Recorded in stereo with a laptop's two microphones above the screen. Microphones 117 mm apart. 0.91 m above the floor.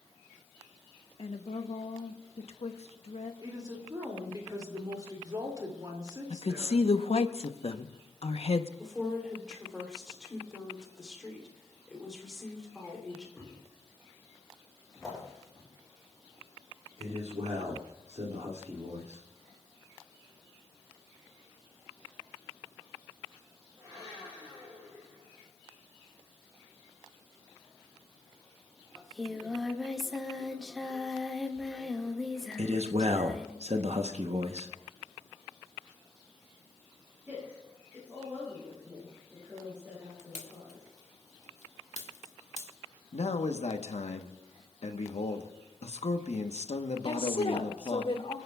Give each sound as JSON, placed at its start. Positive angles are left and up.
{"t": 1.2, "sound": "a woman speaking", "side_deg": 65, "distance_m": 0.9}
{"t": 3.4, "sound": "a woman speaking", "side_deg": -35, "distance_m": 2.5}
{"t": 6.3, "sound": "a woman speaking", "side_deg": 60, "distance_m": 0.9}
{"t": 8.8, "sound": "a woman speaking", "side_deg": -5, "distance_m": 3.0}
{"t": 13.4, "sound": "a thud", "side_deg": 0, "distance_m": 8.0}
{"t": 17.0, "sound": "a man speaking", "side_deg": -75, "distance_m": 2.5}
{"t": 23.8, "sound": "a blender", "side_deg": -35, "distance_m": 8.0}
{"t": 28.9, "sound": "singing", "side_deg": 0, "distance_m": 1.6}
{"t": 32.6, "sound": "a man speaking", "side_deg": -70, "distance_m": 0.9}
{"t": 37.3, "sound": "a woman speaking", "side_deg": -15, "distance_m": 7.0}
{"t": 40.2, "sound": "a pop", "side_deg": 75, "distance_m": 1.8}
{"t": 43.1, "sound": "a man speaking", "side_deg": 70, "distance_m": 1.1}
{"t": 47.0, "sound": "a woman speaking", "side_deg": 50, "distance_m": 3.0}